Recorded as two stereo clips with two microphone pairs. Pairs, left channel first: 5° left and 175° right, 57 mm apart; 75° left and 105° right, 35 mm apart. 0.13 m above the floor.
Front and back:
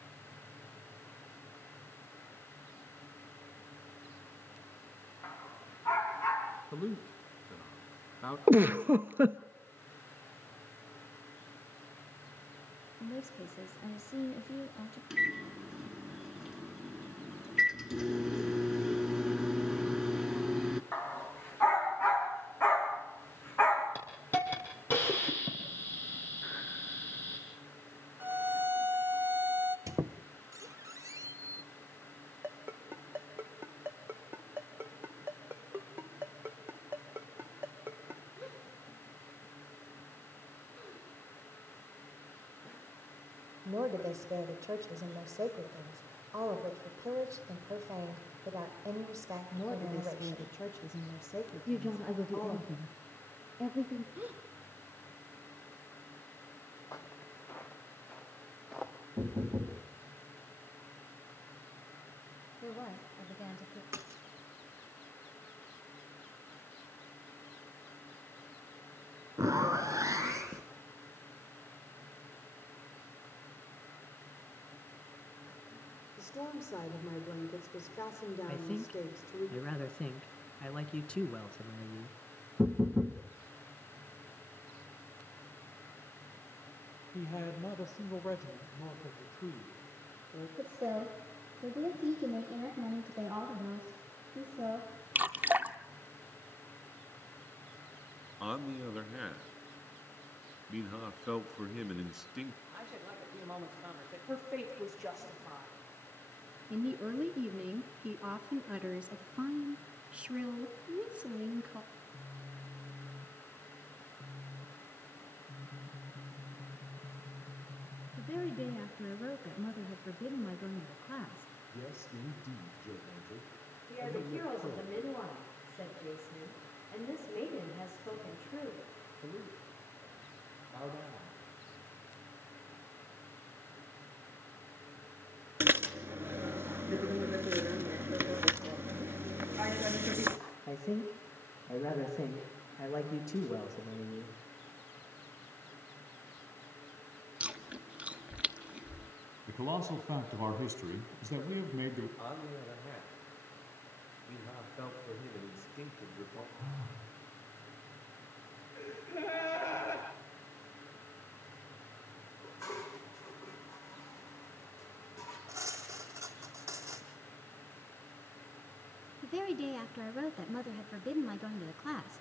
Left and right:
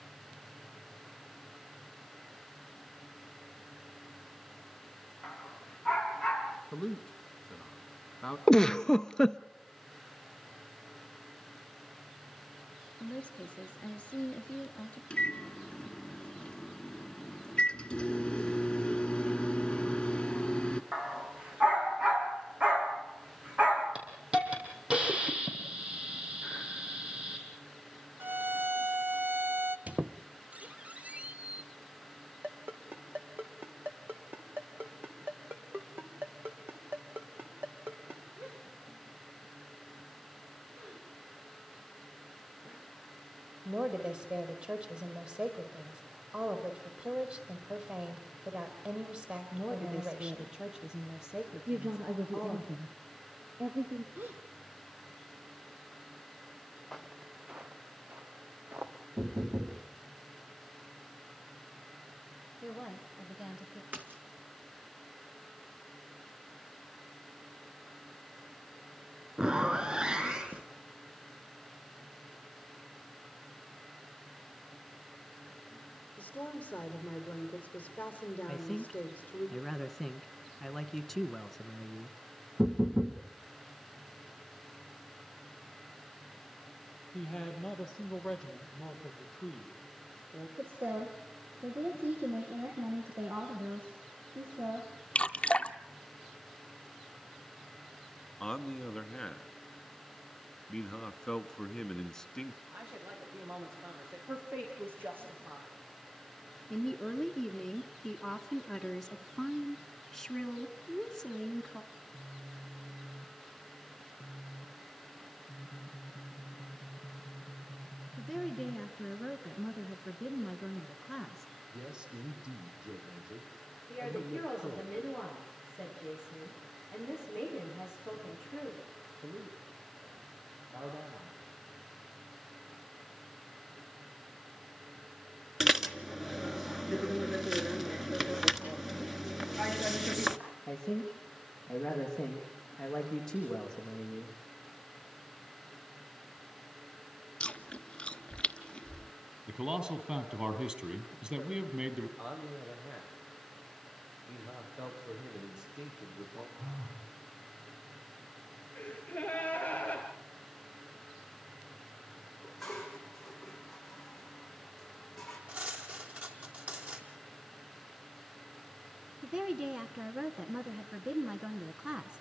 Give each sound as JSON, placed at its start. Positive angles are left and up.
{"t": 5.2, "sound": "a dog barking", "azimuth_deg": -10, "distance_m": 7.0}
{"t": 6.7, "sound": "a man speaking", "azimuth_deg": 15, "distance_m": 1.5}
{"t": 8.5, "sound": "a giggle", "azimuth_deg": 145, "distance_m": 0.6}
{"t": 13.0, "sound": "a woman speaking", "azimuth_deg": 25, "distance_m": 2.5}
{"t": 15.1, "sound": "a microwave", "azimuth_deg": 115, "distance_m": 1.1}
{"t": 20.9, "sound": "a dog barking", "azimuth_deg": -45, "distance_m": 7.0}
{"t": 23.9, "sound": "a hiss", "azimuth_deg": -45, "distance_m": 6.0}
{"t": 28.2, "sound": "a violin", "azimuth_deg": -125, "distance_m": 1.0}
{"t": 29.9, "sound": "a squeak", "azimuth_deg": -155, "distance_m": 0.6}
{"t": 32.4, "sound": "a ringtone", "azimuth_deg": -125, "distance_m": 3.0}
{"t": 38.4, "sound": "a gasp", "azimuth_deg": -60, "distance_m": 8.5}
{"t": 43.6, "sound": "a woman speaking", "azimuth_deg": -155, "distance_m": 5.0}
{"t": 49.5, "sound": "a woman speaking", "azimuth_deg": -35, "distance_m": 4.0}
{"t": 51.7, "sound": "a woman speaking", "azimuth_deg": -70, "distance_m": 2.5}
{"t": 54.1, "sound": "a gasp", "azimuth_deg": -115, "distance_m": 3.0}
{"t": 56.9, "sound": "footsteps", "azimuth_deg": -10, "distance_m": 0.9}
{"t": 59.2, "sound": "knocking", "azimuth_deg": -140, "distance_m": 4.5}
{"t": 62.6, "sound": "a woman speaking", "azimuth_deg": -25, "distance_m": 4.0}
{"t": 63.9, "sound": "a splash", "azimuth_deg": -140, "distance_m": 2.0}
{"t": 69.4, "sound": "a zipper", "azimuth_deg": -165, "distance_m": 4.0}
{"t": 76.2, "sound": "a woman speaking", "azimuth_deg": 25, "distance_m": 4.5}
{"t": 78.5, "sound": "a man speaking", "azimuth_deg": -5, "distance_m": 1.0}
{"t": 82.6, "sound": "knocking", "azimuth_deg": -135, "distance_m": 1.2}
{"t": 87.1, "sound": "a man speaking", "azimuth_deg": -10, "distance_m": 4.5}
{"t": 90.6, "sound": "a woman speaking", "azimuth_deg": -110, "distance_m": 5.0}
{"t": 95.2, "sound": "dripping", "azimuth_deg": 130, "distance_m": 0.9}
{"t": 98.4, "sound": "a man speaking", "azimuth_deg": 120, "distance_m": 1.1}
{"t": 102.7, "sound": "a man speaking", "azimuth_deg": -110, "distance_m": 9.5}
{"t": 104.3, "sound": "a woman speaking", "azimuth_deg": -85, "distance_m": 7.5}
{"t": 106.7, "sound": "a woman speaking", "azimuth_deg": 155, "distance_m": 1.5}
{"t": 111.9, "sound": "a phone buzzing", "azimuth_deg": 0, "distance_m": 4.0}
{"t": 118.2, "sound": "a woman speaking", "azimuth_deg": -10, "distance_m": 1.8}
{"t": 121.7, "sound": "a man speaking", "azimuth_deg": -40, "distance_m": 5.0}
{"t": 123.9, "sound": "a woman speaking", "azimuth_deg": -35, "distance_m": 10.0}
{"t": 129.2, "sound": "a man speaking", "azimuth_deg": -85, "distance_m": 5.0}
{"t": 135.6, "sound": "dishes clattering", "azimuth_deg": 175, "distance_m": 1.2}
{"t": 140.7, "sound": "a man speaking", "azimuth_deg": 0, "distance_m": 5.5}
{"t": 147.4, "sound": "chewing", "azimuth_deg": 130, "distance_m": 0.9}
{"t": 149.5, "sound": "a man speaking", "azimuth_deg": -165, "distance_m": 3.5}
{"t": 152.2, "sound": "a man speaking", "azimuth_deg": -35, "distance_m": 6.0}
{"t": 156.6, "sound": "a phone buzzing", "azimuth_deg": -60, "distance_m": 6.5}
{"t": 158.8, "sound": "a gasp", "azimuth_deg": 35, "distance_m": 8.5}
{"t": 162.4, "sound": "dishes clattering", "azimuth_deg": -5, "distance_m": 6.0}
{"t": 165.5, "sound": "cutlery clinking", "azimuth_deg": -150, "distance_m": 3.5}
{"t": 169.2, "sound": "a woman speaking", "azimuth_deg": -85, "distance_m": 1.3}